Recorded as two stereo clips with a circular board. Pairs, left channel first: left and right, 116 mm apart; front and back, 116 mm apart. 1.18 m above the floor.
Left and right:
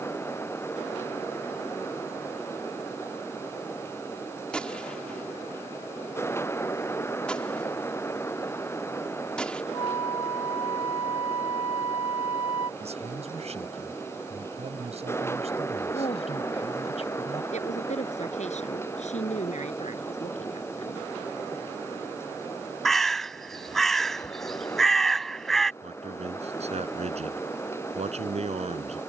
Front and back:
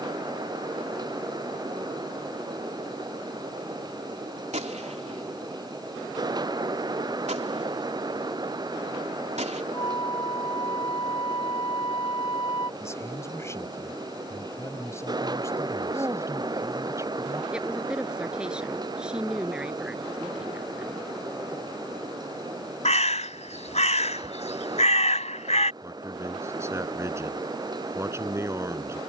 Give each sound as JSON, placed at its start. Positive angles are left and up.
{"t": 4.5, "sound": "a gunshot", "azimuth_deg": 170}
{"t": 9.7, "sound": "a flute", "azimuth_deg": 50}
{"t": 12.8, "sound": "a man speaking", "azimuth_deg": -65}
{"t": 15.9, "sound": "a woman speaking", "azimuth_deg": 115}
{"t": 17.5, "sound": "a woman speaking", "azimuth_deg": 100}
{"t": 22.9, "sound": "a bird", "azimuth_deg": 5}
{"t": 25.8, "sound": "a man speaking", "azimuth_deg": -115}